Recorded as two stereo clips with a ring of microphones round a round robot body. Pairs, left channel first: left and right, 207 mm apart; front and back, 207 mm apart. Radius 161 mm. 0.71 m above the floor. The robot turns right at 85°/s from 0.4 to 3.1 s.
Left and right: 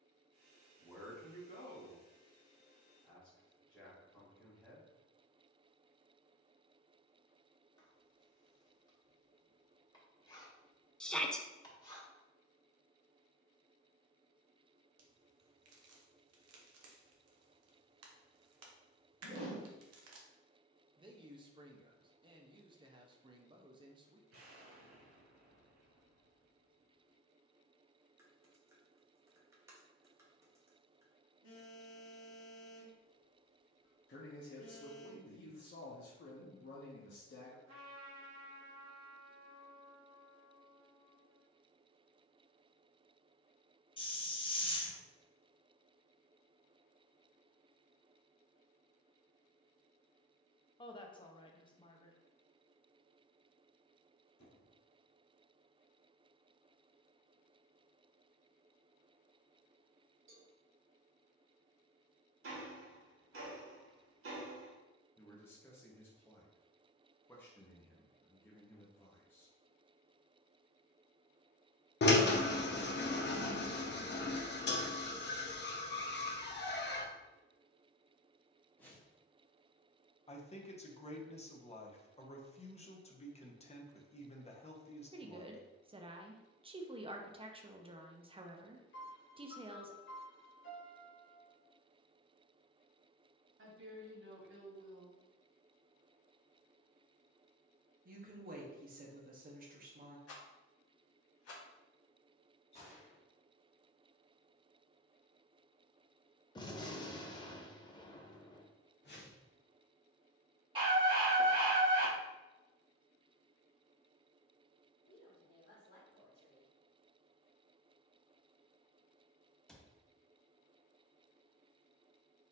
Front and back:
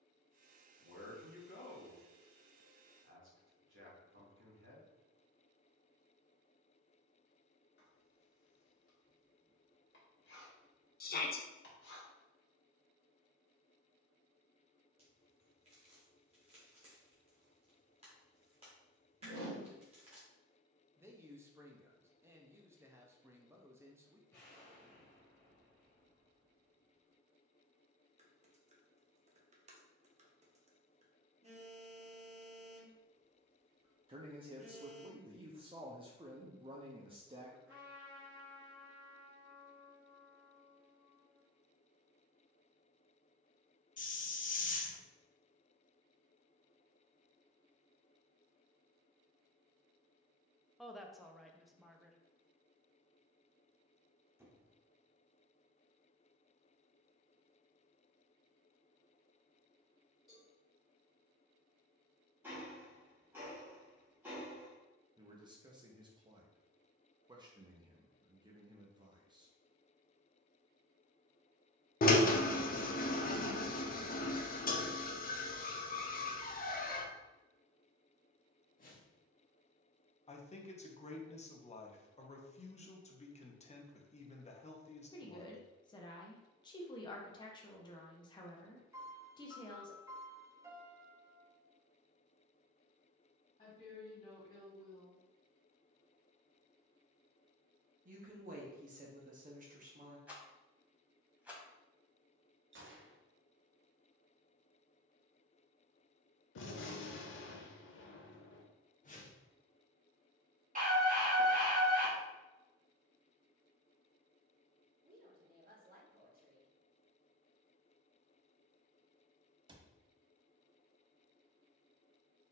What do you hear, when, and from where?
0.8 s a man speaking: 20° right, 1.9 m; by 4.8 s 175° left, 1.9 m
7.8 s writing: 20° left, 1.5 m
11.0 s a shout: 5° left, 0.8 m
15.0 s a crack: 110° right, 0.5 m
19.2 s a whoosh: 160° left, 1.5 m
21.0 s a man speaking: 120° right, 0.6 m
24.3 s an explosion: 80° right, 1.1 m
28.2 s typing on a keyboard: 160° right, 0.9 m
31.4 s a phone buzzing: 120° left, 1.4 m
34.1 s a man speaking: 115° left, 0.8 m
37.7 s a trumpet: 125° right, 1.5 m
44.0 s a hiss: 30° left, 0.9 m
50.8 s a woman speaking: 90° left, 0.7 m
54.4 s a squeak: 100° left, 1.0 m
60.3 s a cowbell: 90° right, 1.6 m
62.4 s ticking: 100° right, 1.4 m
65.2 s a man speaking: 150° left, 0.8 m
72.0 s a drill: 50° left, 0.8 m
78.8 s a whoosh: 10° left, 1.4 m
80.3 s a man speaking: 45° left, 1.0 m
85.1 s a woman speaking: 45° right, 0.7 m
88.9 s a piano: 105° left, 1.2 m
93.6 s a woman speaking: 70° right, 1.6 m
98.0 s a woman speaking: 135° right, 0.8 m
100.3 s a rattle: 100° left, 1.6 m
102.7 s a gunshot: 155° left, 0.9 m
106.5 s a gunshot: 20° left, 0.7 m
109.0 s a whoosh: 55° left, 1.2 m
110.8 s a scream: 145° right, 1.5 m
115.0 s a woman speaking: 135° left, 1.9 m
119.7 s a cupboard door: 170° left, 0.6 m